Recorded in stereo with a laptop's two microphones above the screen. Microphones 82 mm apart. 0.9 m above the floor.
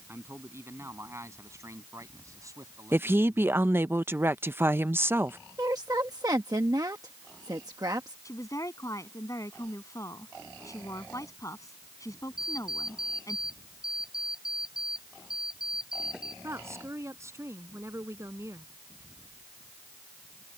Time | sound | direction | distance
0.1 | a man speaking | 30° right (ahead or behind) | ?
2.9 | a woman speaking | 25° right (ahead or behind) | ?
5.6 | a woman speaking | 50° right (ahead or behind) | ?
8.2 | a woman speaking | 40° left (ahead or behind) | ?
12.4 | an alarm clock | 5° right (ahead or behind) | ?
16.4 | a woman speaking | 35° right (ahead or behind) | ?